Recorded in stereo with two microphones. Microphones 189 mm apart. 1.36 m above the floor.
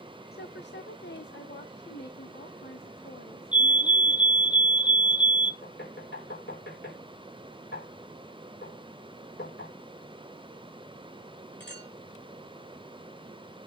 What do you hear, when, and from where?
0.3 s a woman speaking: 60° left (ahead or behind), 0.7 m
3.5 s a fire alarm: 10° right (ahead or behind), 0.8 m
5.6 s knocking: 85° left, 4.5 m
11.6 s a clink: 80° left, 4 m